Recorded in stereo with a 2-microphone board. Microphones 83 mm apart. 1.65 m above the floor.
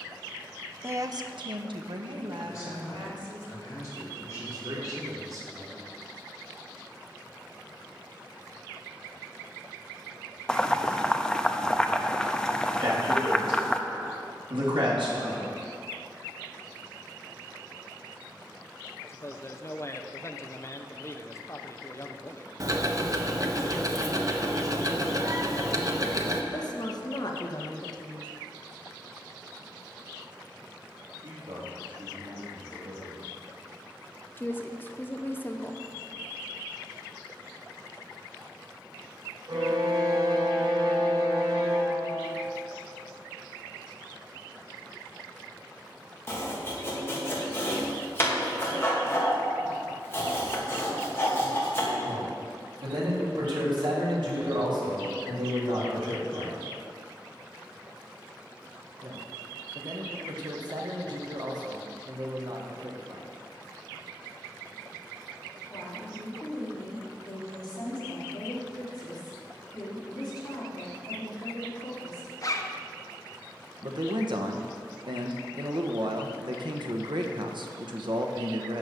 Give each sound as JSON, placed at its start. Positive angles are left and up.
{"t": 0.8, "sound": "a woman speaking", "side_deg": -25, "distance_m": 0.7}
{"t": 2.5, "sound": "a man speaking", "side_deg": 40, "distance_m": 5.0}
{"t": 4.4, "sound": "a man speaking", "side_deg": -50, "distance_m": 5.0}
{"t": 10.5, "sound": "boiling", "side_deg": 10, "distance_m": 0.6}
{"t": 12.8, "sound": "a man speaking", "side_deg": -80, "distance_m": 4.0}
{"t": 19.0, "sound": "a man speaking", "side_deg": 35, "distance_m": 0.8}
{"t": 22.6, "sound": "ticking", "side_deg": -45, "distance_m": 1.0}
{"t": 26.5, "sound": "a woman speaking", "side_deg": 55, "distance_m": 1.5}
{"t": 31.2, "sound": "a man speaking", "side_deg": -75, "distance_m": 4.5}
{"t": 34.4, "sound": "a woman speaking", "side_deg": 25, "distance_m": 0.9}
{"t": 39.5, "sound": "a violin", "side_deg": -75, "distance_m": 4.0}
{"t": 46.3, "sound": "chopping", "side_deg": 30, "distance_m": 2.5}
{"t": 52.0, "sound": "a man speaking", "side_deg": -70, "distance_m": 4.0}
{"t": 59.0, "sound": "a man speaking", "side_deg": -55, "distance_m": 1.8}
{"t": 65.7, "sound": "a woman speaking", "side_deg": 55, "distance_m": 4.0}
{"t": 72.4, "sound": "a zipper", "side_deg": 45, "distance_m": 0.8}
{"t": 73.8, "sound": "a man speaking", "side_deg": -65, "distance_m": 1.3}